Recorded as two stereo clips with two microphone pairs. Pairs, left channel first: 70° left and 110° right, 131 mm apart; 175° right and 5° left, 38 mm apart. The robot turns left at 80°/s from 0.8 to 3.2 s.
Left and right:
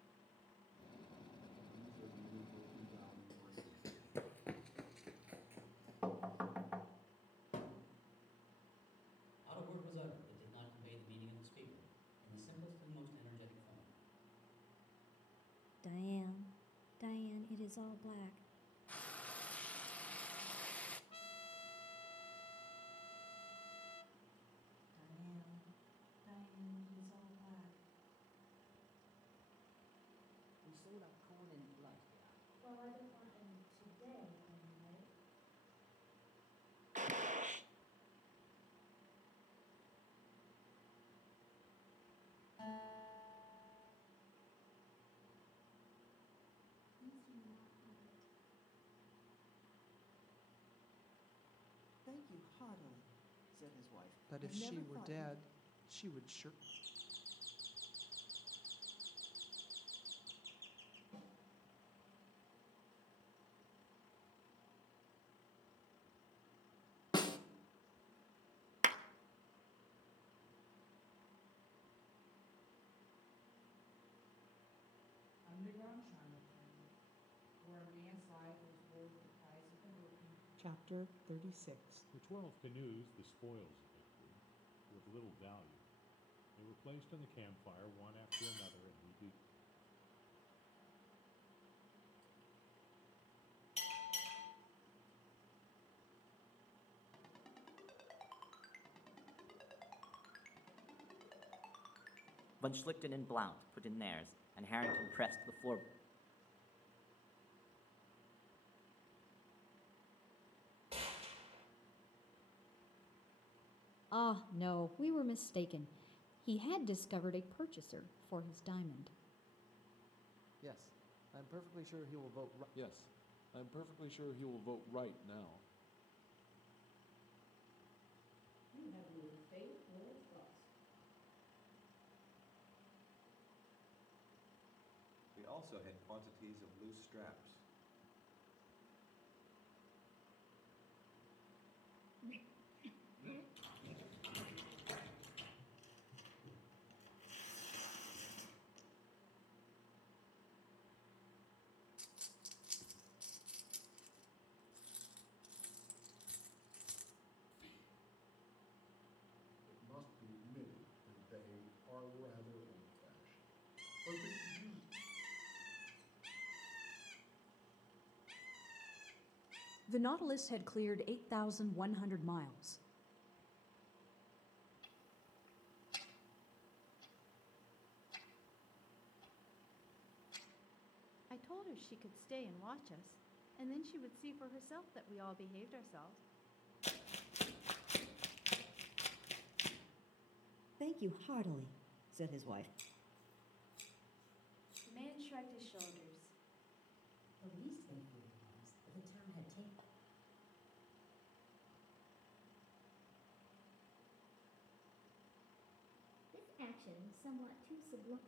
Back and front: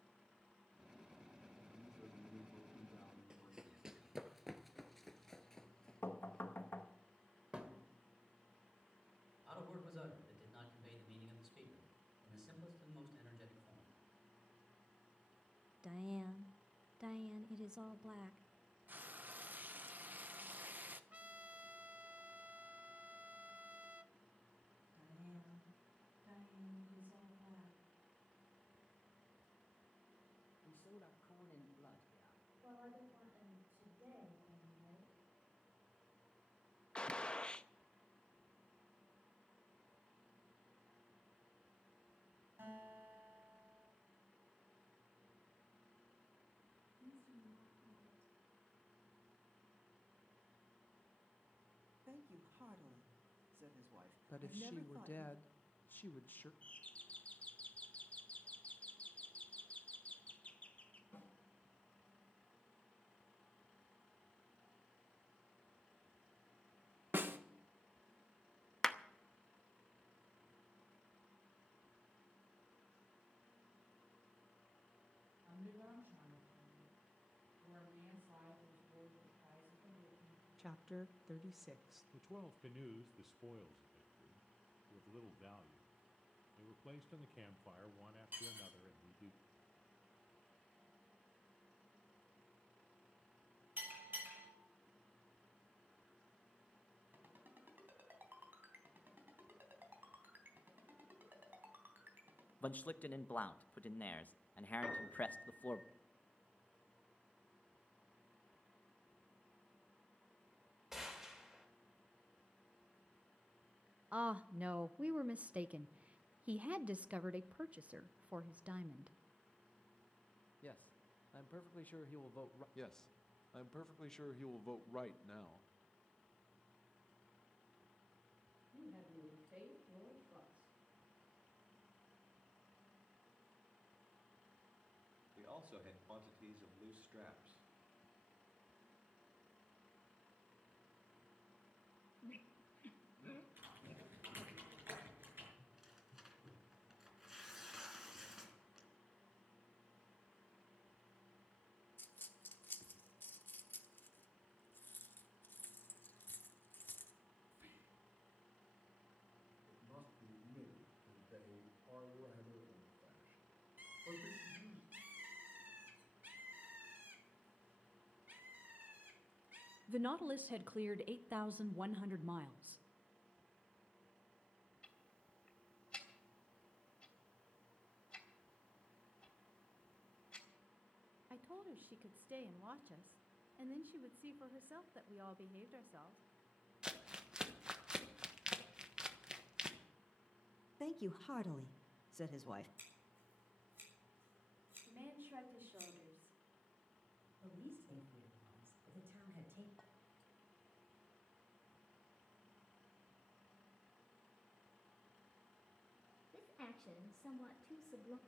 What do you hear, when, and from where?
1.6 s a man speaking: 40° right, 2 m; by 4.3 s 175° right, 2 m
3.3 s running footsteps: 55° left, 1.4 m; by 6.5 s 130° right, 1.3 m
6.0 s knocking: 170° left, 1.3 m
7.5 s a thud: 65° left, 2 m
9.4 s a man speaking: 80° left, 6.5 m
15.8 s a woman speaking: 75° left, 0.7 m
18.9 s frying: 5° right, 0.8 m
21.1 s a trumpet: 40° left, 0.6 m
24.9 s a woman speaking: 35° right, 8 m
30.6 s a man speaking: 155° right, 1.5 m
32.6 s a woman speaking: 20° right, 4.5 m
37.0 s a gunshot: 115° right, 0.6 m
42.6 s a guitar: 15° left, 6 m
47.0 s a woman speaking: 10° left, 7.5 m
52.1 s a man speaking: 10° left, 1.5 m
54.3 s a woman speaking: 160° left, 0.6 m
56.6 s a doorbell: 165° right, 1.1 m
61.1 s a snare drum: 140° right, 3.5 m
67.1 s a snare drum: 15° left, 1.2 m
68.8 s a clap: 95° right, 0.8 m
75.5 s a woman speaking: 20° right, 6.5 m
80.6 s a woman speaking: 80° right, 0.8 m
82.1 s a man speaking: 90° left, 0.7 m
88.3 s dishes clattering: 30° right, 2.5 m
93.8 s a bell: 35° left, 6.5 m
97.1 s a ringtone: 15° right, 3 m
102.6 s a man speaking: 140° left, 0.8 m
104.8 s a piano: 70° left, 4.5 m
110.9 s a gunshot: 75° right, 3.5 m
114.1 s a woman speaking: 45° left, 0.6 m
120.6 s a man speaking: 165° right, 0.8 m
122.8 s a man speaking: 110° left, 0.7 m
128.7 s a woman speaking: 60° left, 5 m
135.4 s a man speaking: 45° right, 2 m
142.2 s a squeak: 135° right, 1.4 m
143.6 s typing on a keyboard: 25° left, 6.5 m
145.6 s tearing paper: 80° left, 3 m
152.0 s a dropped coin: 165° left, 1.2 m
157.5 s whispering: 25° left, 1.7 m
159.7 s a man speaking: 30° right, 5 m
163.8 s a bird: 25° right, 3 m
169.9 s a woman speaking: 10° left, 0.7 m
174.8 s ticking: 120° left, 3 m
181.3 s a woman speaking: 10° right, 0.8 m
186.8 s crumpling: 70° left, 1.2 m
190.8 s a man speaking: 95° right, 0.6 m
192.8 s scissors: 20° left, 6.5 m
194.9 s a woman speaking: 20° right, 2.5 m
197.4 s a woman speaking: 10° left, 6 m
199.8 s a clink: 85° right, 2.0 m
206.3 s a woman speaking: 90° right, 1.9 m